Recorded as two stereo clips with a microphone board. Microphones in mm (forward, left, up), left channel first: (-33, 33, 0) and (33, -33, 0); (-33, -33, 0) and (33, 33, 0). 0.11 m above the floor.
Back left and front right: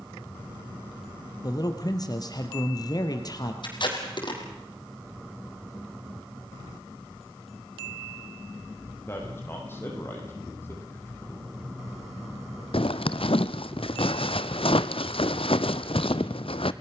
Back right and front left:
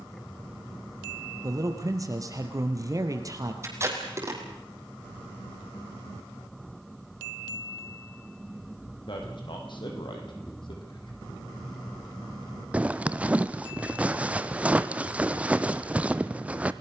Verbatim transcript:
The little princess had grown very tired. That is not said right, is it?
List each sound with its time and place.
1.4 s a man speaking: 95° left, 2.5 m
3.6 s tape being pulled: 105° left, 4 m
9.1 s a man speaking: 160° right, 5 m
12.7 s a zipper: 120° left, 0.7 m